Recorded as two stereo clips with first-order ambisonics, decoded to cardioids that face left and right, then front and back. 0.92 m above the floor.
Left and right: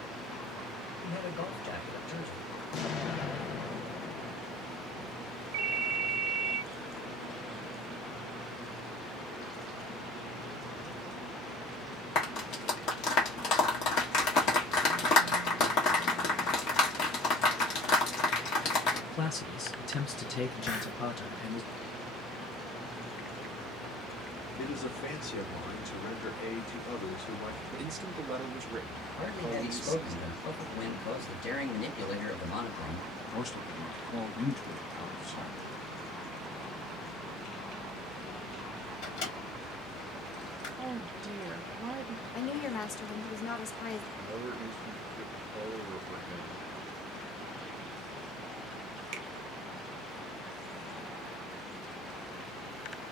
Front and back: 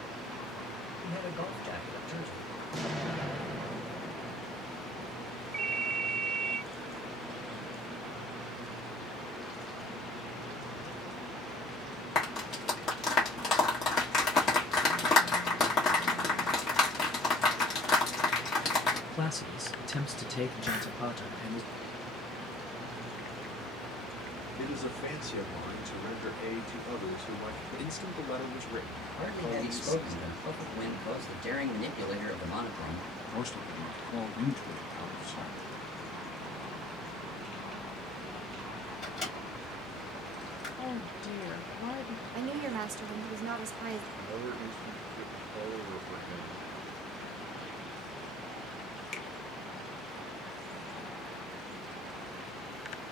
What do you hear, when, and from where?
1.0 s a man speaking: 55° left, 1.4 m
2.7 s an explosion: 100° left, 0.6 m
5.5 s a ringtone: 105° right, 0.8 m
12.2 s a clap: 60° left, 1.1 m
19.1 s a man speaking: 75° left, 0.6 m
20.6 s a hiss: 65° left, 1.5 m
24.6 s a man speaking: 50° left, 1.3 m
27.7 s a man speaking: 35° right, 0.9 m
29.2 s a man speaking: 65° left, 1.6 m
33.3 s a man speaking: 35° left, 0.7 m
39.0 s a microwave: 70° left, 1.2 m
40.8 s a woman speaking: 20° right, 0.5 m
42.3 s a woman speaking: 140° left, 0.5 m
44.1 s a man speaking: 170° right, 0.5 m
49.1 s a finger snap: 60° right, 0.7 m